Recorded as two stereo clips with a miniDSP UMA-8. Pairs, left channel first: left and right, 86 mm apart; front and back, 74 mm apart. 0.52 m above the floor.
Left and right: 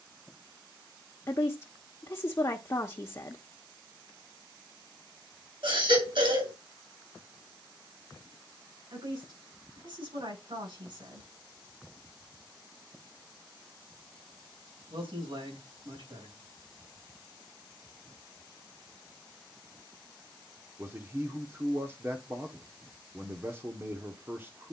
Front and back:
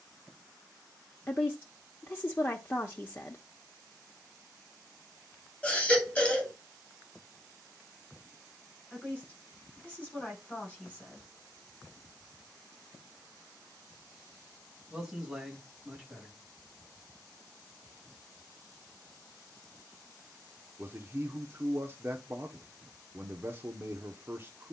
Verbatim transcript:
At least, this is what I thought he said. At least, this is what I thought he said. Wilson's leg, much better. Was it he who threw us that bottle when the vessel made her first cruise?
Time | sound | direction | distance
1.3 | a woman speaking | 50° left | 0.9 m
5.6 | a baby crying | 70° right | 2.5 m
8.9 | a woman speaking | 70° right | 6.5 m
14.9 | a man speaking | 95° right | 4.5 m
20.8 | a man speaking | 140° right | 1.1 m